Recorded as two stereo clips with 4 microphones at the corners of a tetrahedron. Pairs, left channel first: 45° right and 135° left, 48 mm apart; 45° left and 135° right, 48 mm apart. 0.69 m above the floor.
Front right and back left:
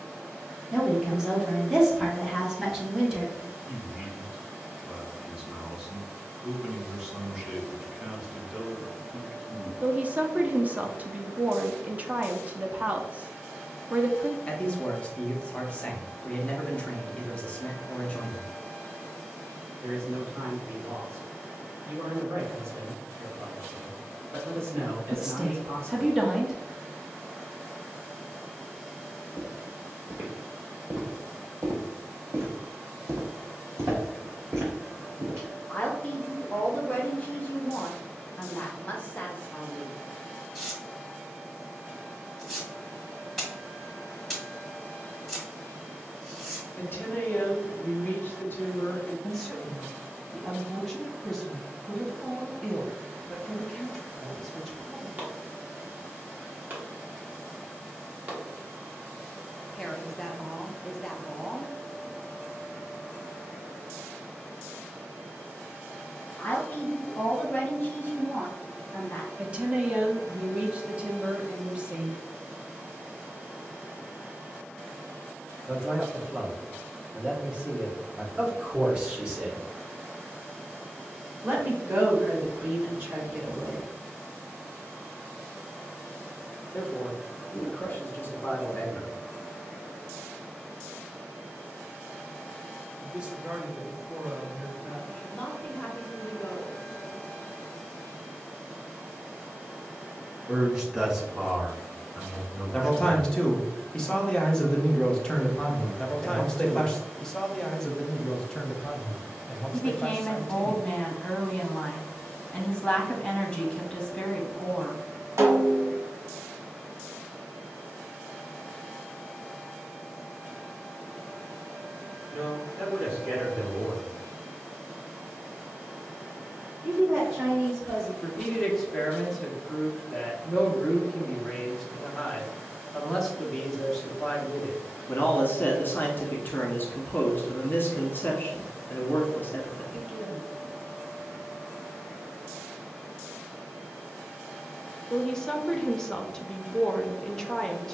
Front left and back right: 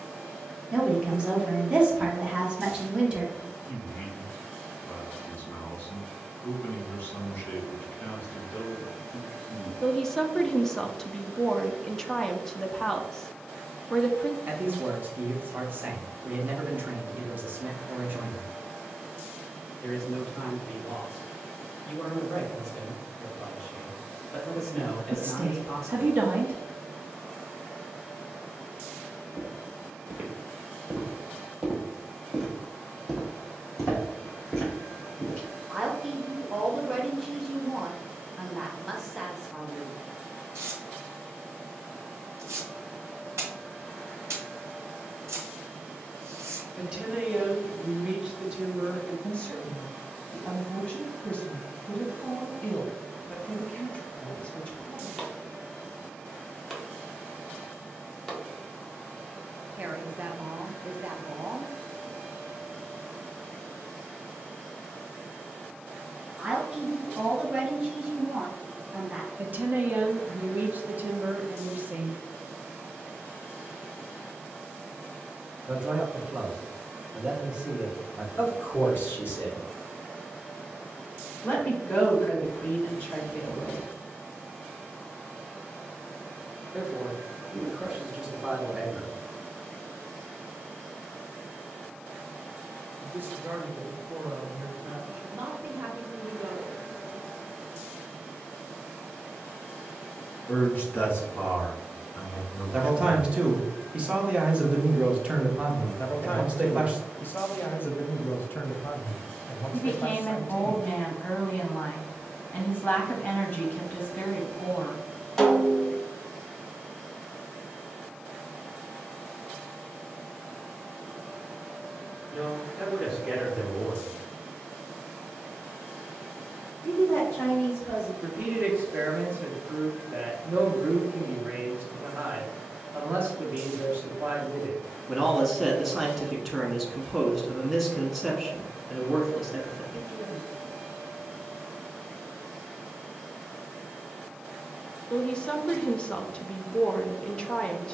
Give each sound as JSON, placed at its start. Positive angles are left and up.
{"t": 0.7, "sound": "a woman speaking", "azimuth_deg": -160, "distance_m": 1.0}
{"t": 3.7, "sound": "a man speaking", "azimuth_deg": 70, "distance_m": 1.6}
{"t": 9.8, "sound": "a woman speaking", "azimuth_deg": 110, "distance_m": 0.5}
{"t": 14.5, "sound": "a man speaking", "azimuth_deg": -100, "distance_m": 0.8}
{"t": 19.8, "sound": "a man speaking", "azimuth_deg": 110, "distance_m": 1.9}
{"t": 25.1, "sound": "a woman speaking", "azimuth_deg": -150, "distance_m": 0.8}
{"t": 29.4, "sound": "footsteps", "azimuth_deg": -165, "distance_m": 1.3}
{"t": 35.7, "sound": "a woman speaking", "azimuth_deg": -50, "distance_m": 1.1}
{"t": 40.5, "sound": "tearing paper", "azimuth_deg": -135, "distance_m": 1.3}
{"t": 46.8, "sound": "a woman speaking", "azimuth_deg": -70, "distance_m": 1.1}
{"t": 49.2, "sound": "a woman speaking", "azimuth_deg": 35, "distance_m": 1.1}
{"t": 55.2, "sound": "chopping", "azimuth_deg": 120, "distance_m": 1.1}
{"t": 59.7, "sound": "a woman speaking", "azimuth_deg": -125, "distance_m": 0.5}
{"t": 66.4, "sound": "a woman speaking", "azimuth_deg": -65, "distance_m": 1.5}
{"t": 69.4, "sound": "a woman speaking", "azimuth_deg": -170, "distance_m": 0.7}
{"t": 75.7, "sound": "a man speaking", "azimuth_deg": 175, "distance_m": 0.8}
{"t": 78.4, "sound": "a man speaking", "azimuth_deg": 70, "distance_m": 1.8}
{"t": 81.4, "sound": "a woman speaking", "azimuth_deg": 95, "distance_m": 1.7}
{"t": 86.7, "sound": "a man speaking", "azimuth_deg": -55, "distance_m": 1.2}
{"t": 93.0, "sound": "a man speaking", "azimuth_deg": -165, "distance_m": 1.1}
{"t": 95.1, "sound": "a woman speaking", "azimuth_deg": -110, "distance_m": 1.0}
{"t": 100.5, "sound": "a man speaking", "azimuth_deg": 70, "distance_m": 1.8}
{"t": 102.7, "sound": "a man speaking", "azimuth_deg": -100, "distance_m": 0.8}
{"t": 106.0, "sound": "a man speaking", "azimuth_deg": 30, "distance_m": 0.7}
{"t": 109.7, "sound": "a woman speaking", "azimuth_deg": 30, "distance_m": 0.8}
{"t": 115.4, "sound": "a snare drum", "azimuth_deg": 125, "distance_m": 0.8}
{"t": 122.3, "sound": "a man speaking", "azimuth_deg": 130, "distance_m": 1.3}
{"t": 126.8, "sound": "a woman speaking", "azimuth_deg": 90, "distance_m": 2.0}
{"t": 128.2, "sound": "a man speaking", "azimuth_deg": -125, "distance_m": 1.0}
{"t": 135.1, "sound": "a man speaking", "azimuth_deg": -50, "distance_m": 1.1}
{"t": 139.9, "sound": "a woman speaking", "azimuth_deg": 85, "distance_m": 1.6}
{"t": 145.1, "sound": "a woman speaking", "azimuth_deg": 15, "distance_m": 0.5}